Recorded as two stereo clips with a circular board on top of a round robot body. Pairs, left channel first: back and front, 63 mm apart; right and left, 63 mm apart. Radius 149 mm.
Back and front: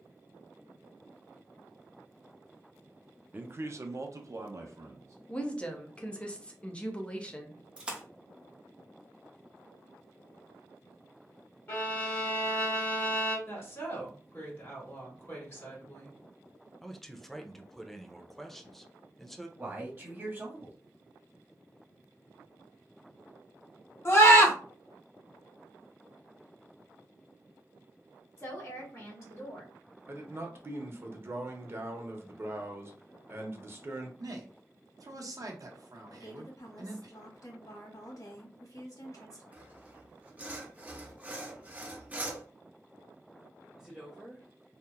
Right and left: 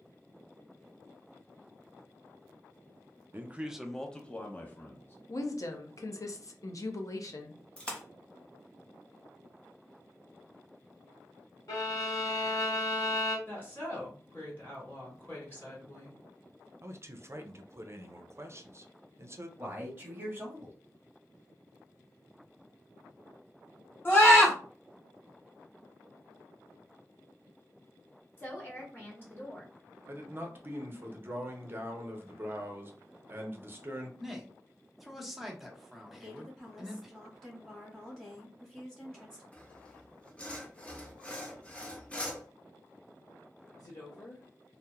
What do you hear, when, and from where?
3.3 s a man speaking: 50° left, 0.6 m; by 5.2 s 35° right, 1.2 m
5.3 s a woman speaking: 110° right, 0.7 m
7.8 s a splash: 50° right, 1.1 m
11.7 s a violin: 125° right, 1.3 m
13.5 s a woman speaking: 145° right, 1.7 m
16.8 s a man speaking: 95° left, 0.6 m
19.6 s a man speaking: 40° left, 1.2 m
24.1 s a scream: 140° right, 1.4 m
28.4 s a woman speaking: 140° right, 1.5 m
30.1 s a man speaking: 40° left, 0.8 m
34.2 s a man speaking: straight ahead, 0.8 m
36.1 s a woman speaking: 170° right, 1.6 m
39.5 s sawing: 40° right, 0.9 m
43.8 s a woman speaking: 85° right, 0.6 m